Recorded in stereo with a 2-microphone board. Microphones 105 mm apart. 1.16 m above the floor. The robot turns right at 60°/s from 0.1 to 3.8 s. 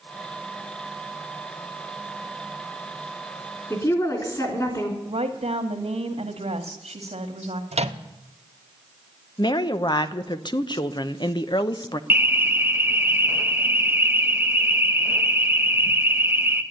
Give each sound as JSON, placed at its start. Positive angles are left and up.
{"t": 3.7, "sound": "a woman speaking", "side_deg": 30, "distance_m": 3.5}
{"t": 5.0, "sound": "a woman speaking", "side_deg": -80, "distance_m": 1.8}
{"t": 7.7, "sound": "a microwave", "side_deg": -85, "distance_m": 0.7}
{"t": 9.4, "sound": "a woman speaking", "side_deg": 45, "distance_m": 0.7}
{"t": 12.1, "sound": "an alarm", "side_deg": -20, "distance_m": 0.9}